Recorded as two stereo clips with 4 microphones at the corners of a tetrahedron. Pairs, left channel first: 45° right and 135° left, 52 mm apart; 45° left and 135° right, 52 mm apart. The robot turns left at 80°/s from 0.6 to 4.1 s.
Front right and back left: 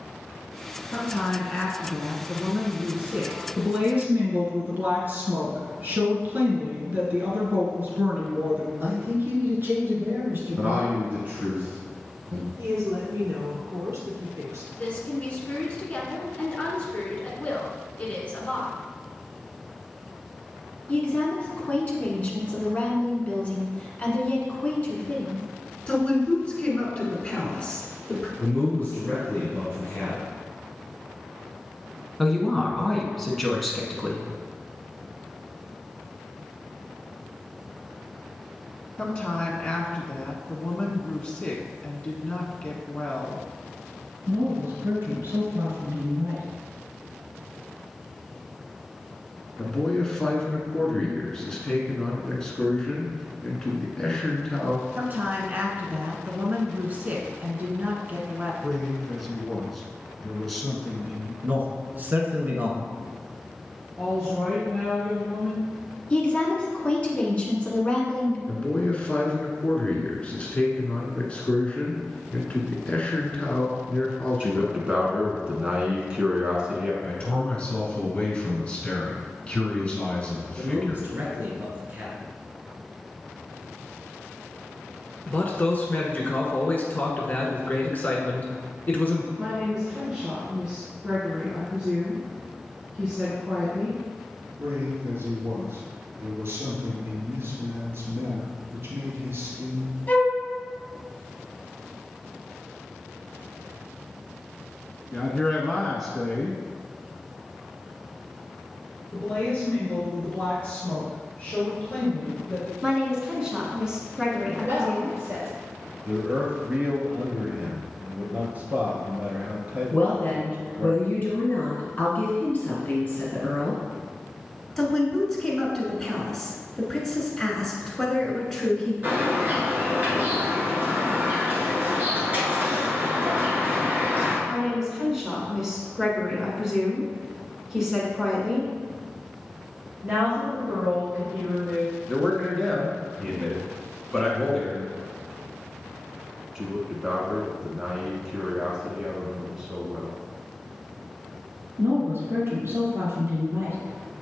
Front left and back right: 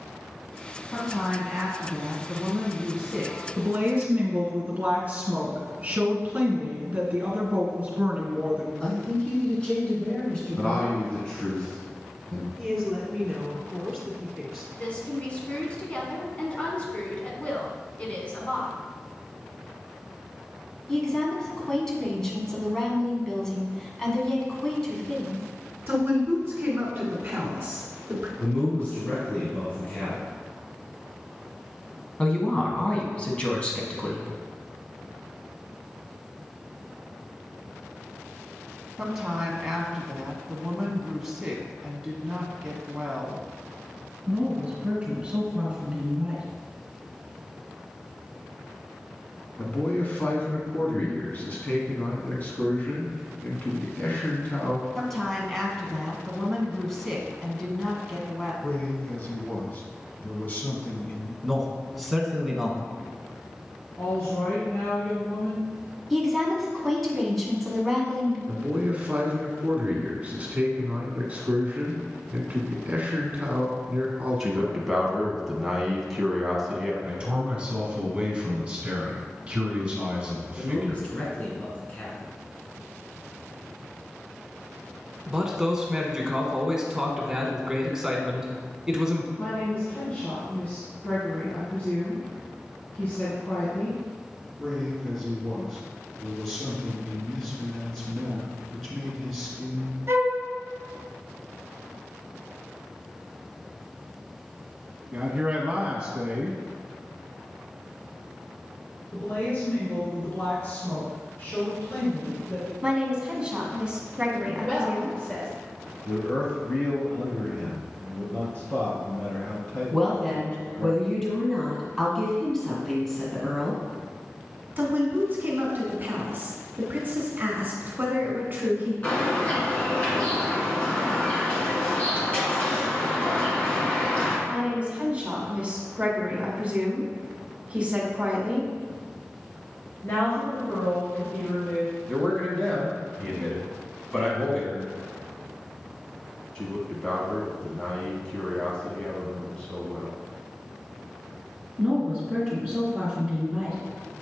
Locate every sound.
0.9 s a woman speaking: 25° right, 1.2 m; by 3.4 s 140° left, 1.2 m
3.6 s a woman speaking: 140° right, 1.9 m; by 8.7 s 175° left, 1.9 m
8.8 s a man speaking: 110° left, 2.5 m
10.6 s a man speaking: 105° left, 1.3 m
12.6 s a woman speaking: 130° left, 3 m
14.7 s a woman speaking: 5° right, 1.7 m
20.9 s a woman speaking: 25° right, 1.4 m
25.9 s a woman speaking: 85° right, 1.9 m
28.4 s a man speaking: straight ahead, 2 m
32.2 s a woman speaking: 35° left, 1.2 m
39.0 s a woman speaking: 65° right, 1.2 m
44.3 s a woman speaking: 160° left, 2.5 m
49.6 s a man speaking: 25° left, 1.5 m
55.0 s a woman speaking: 125° left, 1.2 m
58.6 s a man speaking: 40° left, 1.3 m
61.4 s a man speaking: 130° left, 1.3 m
64.0 s a woman speaking: 65° left, 2 m
66.1 s a woman speaking: 50° right, 1.4 m
68.5 s a man speaking: 95° right, 1.4 m
74.4 s a man speaking: 135° left, 1.0 m
77.0 s a man speaking: 85° right, 1.9 m
80.6 s a man speaking: 95° left, 2 m
85.3 s a man speaking: 65° right, 1.3 m
89.4 s a woman speaking: 75° left, 1.7 m
94.6 s a man speaking: 130° left, 2.5 m
100.1 s a flute: 100° right, 1.5 m
105.1 s a man speaking: 125° right, 1.1 m
109.1 s a woman speaking: 5° left, 2.0 m
112.8 s a woman speaking: 170° right, 1.3 m
114.6 s a woman speaking: 100° left, 2.5 m
116.0 s a man speaking: 85° left, 2.5 m
119.9 s a woman speaking: 35° right, 1.8 m
124.8 s a woman speaking: 120° right, 1.6 m
129.0 s a bird: 95° left, 2.0 m
134.5 s a woman speaking: 155° right, 1.7 m
140.0 s a woman speaking: 75° left, 2.5 m
142.1 s a man speaking: 25° left, 1.5 m
146.6 s a man speaking: 80° left, 1.4 m
151.8 s a woman speaking: 135° left, 2.5 m